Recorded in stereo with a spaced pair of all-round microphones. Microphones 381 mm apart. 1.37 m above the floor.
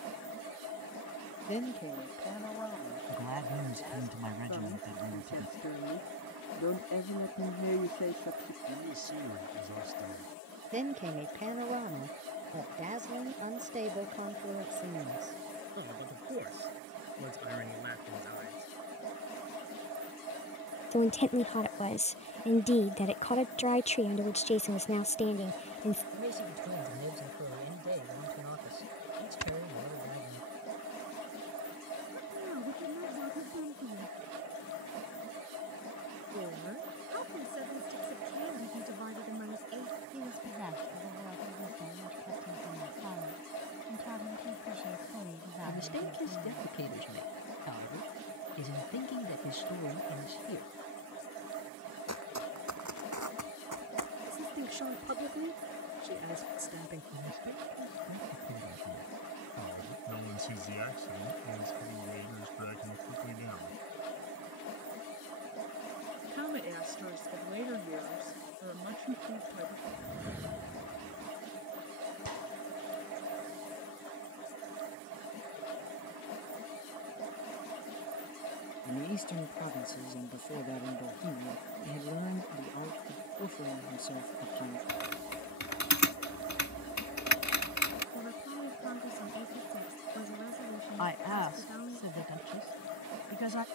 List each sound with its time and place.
1.5 s a woman speaking: 20° left (ahead or behind); by 4.1 s centre (ahead or behind)
3.1 s a man speaking: 80° right
4.5 s a woman speaking: 60° left (ahead or behind)
8.7 s a man speaking: 60° right (ahead or behind)
10.7 s a woman speaking: 20° right (ahead or behind)
15.8 s a man speaking: 25° right (ahead or behind)
20.9 s a woman speaking: 15° left (ahead or behind)
26.1 s a man speaking: 45° right (ahead or behind)
29.4 s snoring: 75° left (ahead or behind)
32.1 s a woman speaking: 45° right (ahead or behind)
36.3 s a woman speaking: 35° right (ahead or behind)
40.1 s a woman speaking: 5° right (ahead or behind)
45.7 s a man speaking: 60° left (ahead or behind)
52.1 s footsteps: 40° right (ahead or behind); by 54.1 s 55° right (ahead or behind)
54.3 s a woman speaking: 35° right (ahead or behind)
57.1 s a man speaking: 85° right
60.1 s a man speaking: 50° left (ahead or behind)
66.2 s a woman speaking: 30° right (ahead or behind)
69.9 s a whoosh: 5° right (ahead or behind)
72.2 s a gunshot: 85° right
78.8 s a man speaking: 20° left (ahead or behind)
84.9 s typing on a keyboard: 45° left (ahead or behind)
88.2 s a woman speaking: 30° left (ahead or behind)
91.0 s a woman speaking: 60° left (ahead or behind)